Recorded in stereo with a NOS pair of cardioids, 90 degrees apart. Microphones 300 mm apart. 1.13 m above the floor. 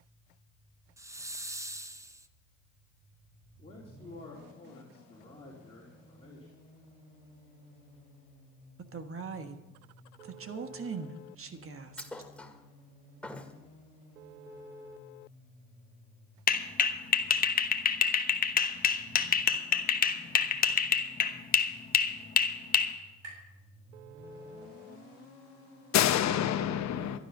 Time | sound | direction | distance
1.0 | a hiss | 10° right | 0.6 m
3.6 | a man speaking | 20° left | 3.5 m
8.8 | a woman speaking | 45° right | 1.4 m
12.0 | a thud | 5° left | 1.8 m
16.5 | a clap | 30° left | 1.0 m
23.2 | tapping | 60° right | 6.5 m
25.9 | a door slam | 65° left | 0.9 m